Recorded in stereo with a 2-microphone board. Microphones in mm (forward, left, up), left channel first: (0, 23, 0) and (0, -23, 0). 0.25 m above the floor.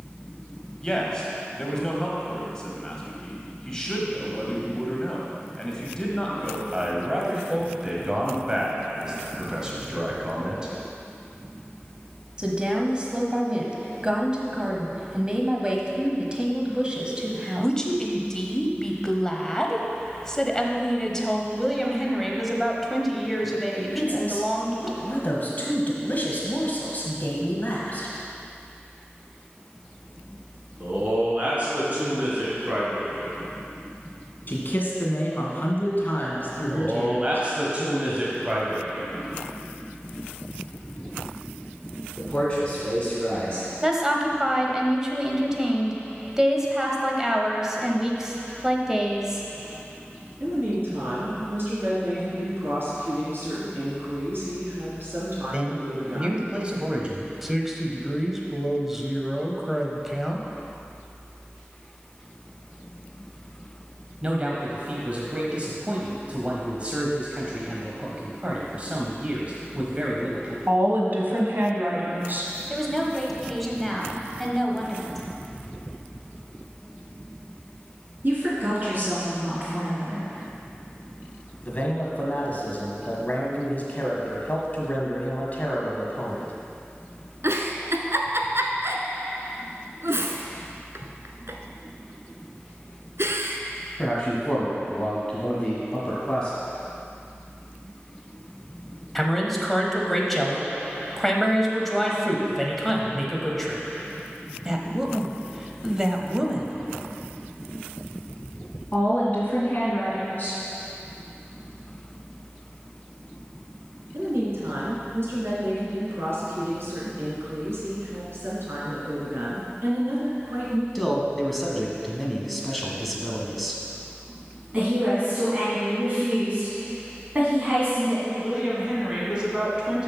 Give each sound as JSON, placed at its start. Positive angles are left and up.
{"t": 0.8, "sound": "a man speaking", "side_deg": 15, "distance_m": 1.5}
{"t": 6.7, "sound": "a man speaking", "side_deg": -20, "distance_m": 1.3}
{"t": 12.4, "sound": "a woman speaking", "side_deg": -25, "distance_m": 1.2}
{"t": 17.6, "sound": "a woman speaking", "side_deg": 15, "distance_m": 0.9}
{"t": 21.6, "sound": "a woman speaking", "side_deg": 0, "distance_m": 1.1}
{"t": 23.9, "sound": "a woman speaking", "side_deg": 40, "distance_m": 1.4}
{"t": 30.8, "sound": "a man speaking", "side_deg": -35, "distance_m": 3.5}
{"t": 34.5, "sound": "a man speaking", "side_deg": 45, "distance_m": 1.8}
{"t": 36.7, "sound": "a man speaking", "side_deg": -30, "distance_m": 1.5}
{"t": 42.2, "sound": "a man speaking", "side_deg": 25, "distance_m": 3.0}
{"t": 43.8, "sound": "a woman speaking", "side_deg": -15, "distance_m": 1.0}
{"t": 50.4, "sound": "a woman speaking", "side_deg": -55, "distance_m": 3.5}
{"t": 55.5, "sound": "a man speaking", "side_deg": -25, "distance_m": 1.1}
{"t": 57.4, "sound": "a man speaking", "side_deg": -5, "distance_m": 0.9}
{"t": 64.2, "sound": "a man speaking", "side_deg": -30, "distance_m": 1.0}
{"t": 70.7, "sound": "a woman speaking", "side_deg": -50, "distance_m": 1.5}
{"t": 72.7, "sound": "a woman speaking", "side_deg": 5, "distance_m": 1.2}
{"t": 78.2, "sound": "a woman speaking", "side_deg": -45, "distance_m": 3.0}
{"t": 81.6, "sound": "a man speaking", "side_deg": 35, "distance_m": 1.6}
{"t": 87.4, "sound": "a giggle", "side_deg": -75, "distance_m": 0.8}
{"t": 94.0, "sound": "a man speaking", "side_deg": 20, "distance_m": 1.4}
{"t": 99.2, "sound": "a man speaking", "side_deg": 5, "distance_m": 1.2}
{"t": 104.7, "sound": "a woman speaking", "side_deg": -15, "distance_m": 0.9}
{"t": 108.9, "sound": "a woman speaking", "side_deg": 40, "distance_m": 2.5}
{"t": 114.1, "sound": "a woman speaking", "side_deg": -65, "distance_m": 3.0}
{"t": 121.0, "sound": "a man speaking", "side_deg": 0, "distance_m": 1.5}
{"t": 124.7, "sound": "a woman speaking", "side_deg": -30, "distance_m": 2.5}
{"t": 128.4, "sound": "a woman speaking", "side_deg": -20, "distance_m": 1.9}